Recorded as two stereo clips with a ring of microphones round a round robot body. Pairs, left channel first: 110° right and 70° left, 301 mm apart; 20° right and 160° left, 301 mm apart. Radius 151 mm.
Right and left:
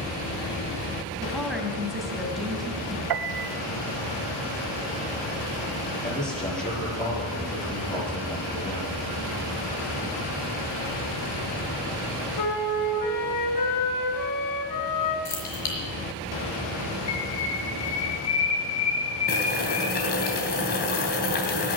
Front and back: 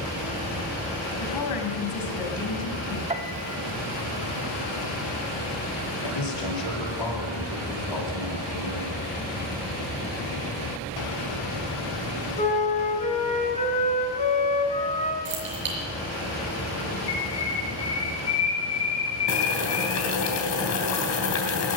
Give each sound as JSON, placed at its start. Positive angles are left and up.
{"t": 1.2, "sound": "a woman speaking", "azimuth_deg": -20, "distance_m": 3.0}
{"t": 3.1, "sound": "a piano", "azimuth_deg": 85, "distance_m": 0.9}
{"t": 6.0, "sound": "a man speaking", "azimuth_deg": -25, "distance_m": 8.5}
{"t": 12.4, "sound": "a flute", "azimuth_deg": -90, "distance_m": 3.0}
{"t": 15.2, "sound": "keys jangling", "azimuth_deg": -145, "distance_m": 5.0}
{"t": 17.1, "sound": "a bird", "azimuth_deg": -65, "distance_m": 6.0}
{"t": 19.3, "sound": "boiling", "azimuth_deg": -55, "distance_m": 3.0}